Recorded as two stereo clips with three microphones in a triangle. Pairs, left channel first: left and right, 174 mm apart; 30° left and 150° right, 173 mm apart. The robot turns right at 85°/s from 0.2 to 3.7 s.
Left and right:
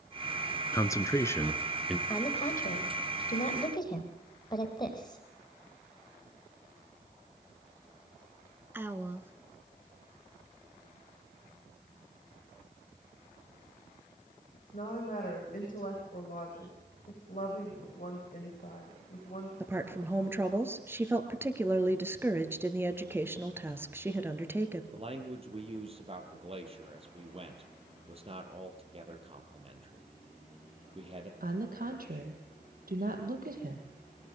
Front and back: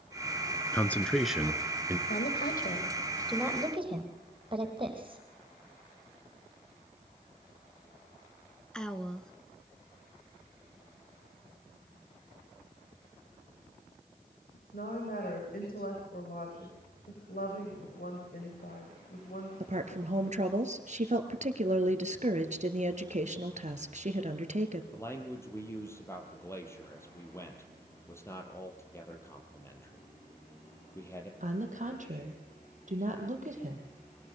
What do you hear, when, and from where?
0.7 s a man speaking: 75° left, 1.1 m; by 2.0 s 175° right, 1.1 m
2.1 s a woman speaking: 15° left, 4 m; by 5.2 s 155° left, 4 m
8.7 s a woman speaking: 45° right, 1.1 m
14.5 s a woman speaking: 55° left, 7.5 m
19.6 s a woman speaking: 160° right, 2 m
24.9 s a man speaking: 40° right, 4 m
31.4 s a woman speaking: 110° right, 4 m